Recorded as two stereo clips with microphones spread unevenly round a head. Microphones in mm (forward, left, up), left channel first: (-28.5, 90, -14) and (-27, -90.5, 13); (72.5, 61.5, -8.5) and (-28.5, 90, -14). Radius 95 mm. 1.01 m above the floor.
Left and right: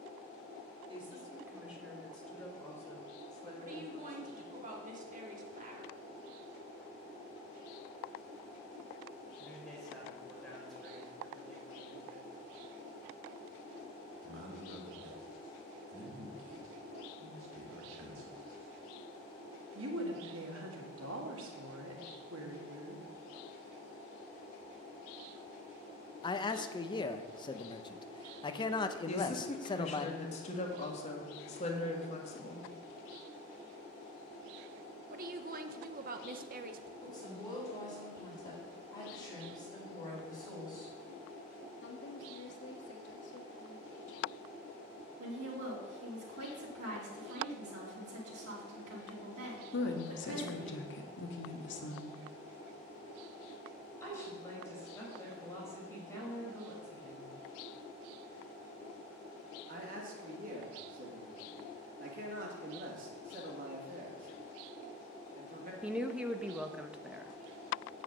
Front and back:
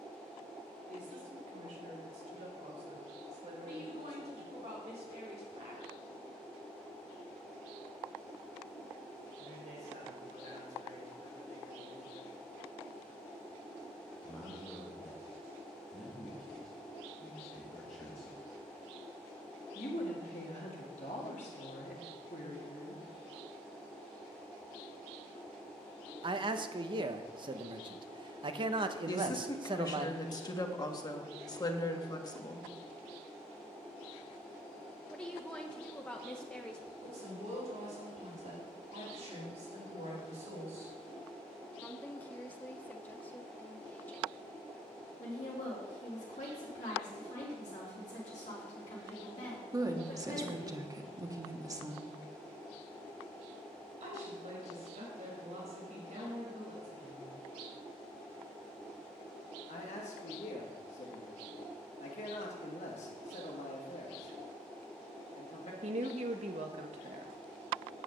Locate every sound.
0.9 s a woman speaking: 155° right, 2.5 m; by 4.5 s 150° left, 5 m
3.6 s a woman speaking: 140° right, 2.5 m
9.4 s a man speaking: straight behind, 5 m
14.2 s a man speaking: 100° right, 3 m
19.8 s a woman speaking: 60° right, 2 m
26.2 s a man speaking: 145° left, 0.8 m
29.1 s a woman speaking: 35° left, 1.7 m
35.1 s a woman speaking: 100° right, 0.9 m
37.0 s a woman speaking: 160° left, 6.5 m
41.8 s a woman speaking: 60° left, 1.7 m
45.2 s a woman speaking: 70° right, 3 m
49.7 s a woman speaking: 110° left, 1.4 m
54.0 s a woman speaking: 165° left, 4.5 m
59.7 s a man speaking: 40° right, 2 m
65.8 s a woman speaking: 175° right, 0.9 m